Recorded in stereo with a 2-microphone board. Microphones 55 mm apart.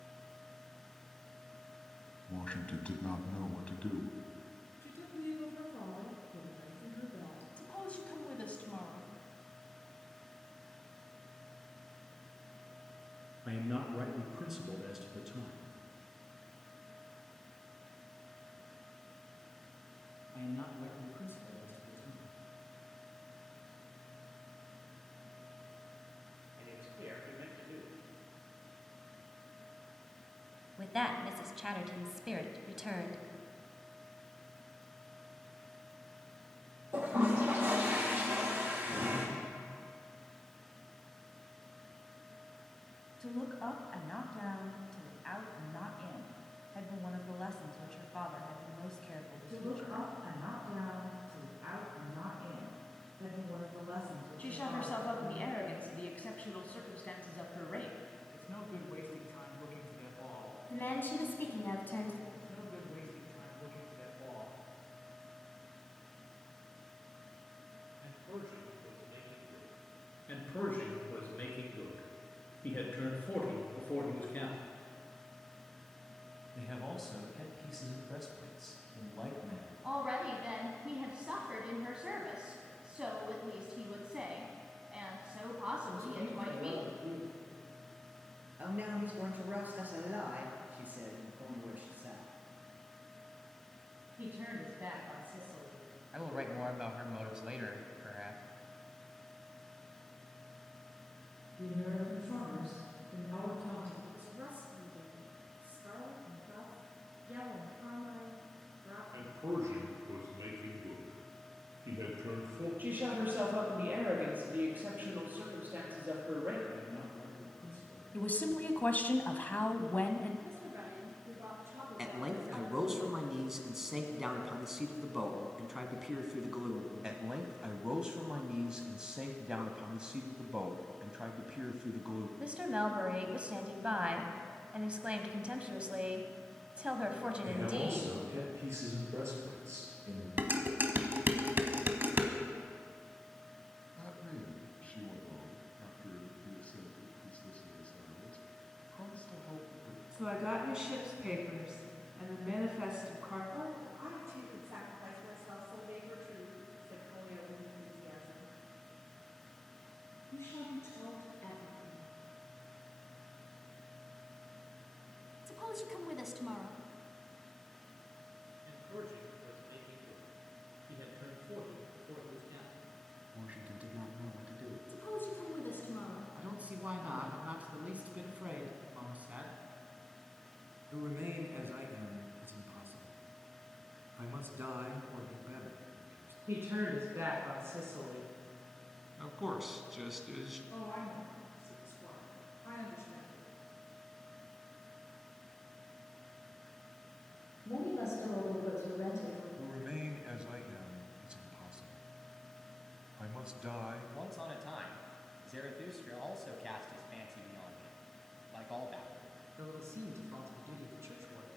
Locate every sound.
2.3 s a man speaking: 25° left (ahead or behind), 1.4 m
4.8 s a woman speaking: 55° left (ahead or behind), 2.5 m
7.6 s a woman speaking: 25° left (ahead or behind), 1.5 m
13.4 s a man speaking: 10° right (ahead or behind), 3 m
20.3 s a man speaking: 45° left (ahead or behind), 2.5 m
26.6 s a man speaking: 45° right (ahead or behind), 4.5 m
30.8 s a woman speaking: 5° right (ahead or behind), 1.2 m
36.9 s a toilet flushing: 45° right (ahead or behind), 6.5 m
43.2 s a woman speaking: 10° left (ahead or behind), 1.2 m
49.5 s a woman speaking: 50° right (ahead or behind), 2.5 m
54.4 s a woman speaking: 30° left (ahead or behind), 1.3 m
58.3 s a man speaking: 40° left (ahead or behind), 2.5 m
60.7 s a woman speaking: 40° left (ahead or behind), 1.9 m
62.3 s a man speaking: 20° left (ahead or behind), 4 m
68.0 s a man speaking: 70° right (ahead or behind), 5.5 m
70.3 s a man speaking: 35° left (ahead or behind), 3 m
76.5 s a man speaking: 5° left (ahead or behind), 1.7 m
79.8 s a woman speaking: 20° right (ahead or behind), 1.4 m
85.9 s a man speaking: 80° right, 5.5 m
88.6 s a man speaking: 30° right (ahead or behind), 3.5 m
94.2 s a woman speaking: 35° right (ahead or behind), 1.8 m
96.1 s a man speaking: 15° right (ahead or behind), 1.4 m
101.6 s a woman speaking: 35° left (ahead or behind), 3.5 m
104.0 s a woman speaking: 35° right (ahead or behind), 2.5 m
109.1 s a man speaking: 75° right (ahead or behind), 4.5 m
112.8 s a woman speaking: 35° right (ahead or behind), 4.5 m
116.7 s a man speaking: 40° left (ahead or behind), 6 m
118.1 s a woman speaking: 35° left (ahead or behind), 1.1 m
120.4 s a woman speaking: 50° right (ahead or behind), 3 m
122.0 s a man speaking: 10° right (ahead or behind), 1.8 m
127.0 s a man speaking: 15° right (ahead or behind), 1.0 m
132.4 s a woman speaking: 20° right (ahead or behind), 1.3 m
137.4 s a man speaking: 60° right (ahead or behind), 5 m
140.4 s dishes clattering: 40° right (ahead or behind), 1.0 m
144.0 s a man speaking: 25° left (ahead or behind), 1.4 m
150.1 s a woman speaking: 15° right (ahead or behind), 1.9 m
153.5 s a woman speaking: 60° right (ahead or behind), 6.5 m
160.3 s a woman speaking: 55° left (ahead or behind), 3 m
165.5 s a woman speaking: 5° right (ahead or behind), 1.3 m
168.7 s a man speaking: 60° right (ahead or behind), 3.5 m
173.3 s a man speaking: 25° right (ahead or behind), 1.6 m
174.9 s a woman speaking: 40° left (ahead or behind), 2.0 m
176.3 s a man speaking: 30° right (ahead or behind), 2 m
180.9 s a man speaking: 45° right (ahead or behind), 2.0 m
186.5 s a woman speaking: 50° right (ahead or behind), 1.9 m
189.2 s a man speaking: 5° right (ahead or behind), 1.6 m
190.7 s a woman speaking: 50° left (ahead or behind), 3.5 m
197.7 s a woman speaking: 65° left (ahead or behind), 4.5 m
199.6 s a man speaking: 20° right (ahead or behind), 1.2 m
204.1 s a man speaking: centre (ahead or behind), 1.1 m
209.6 s a man speaking: 60° right (ahead or behind), 2.5 m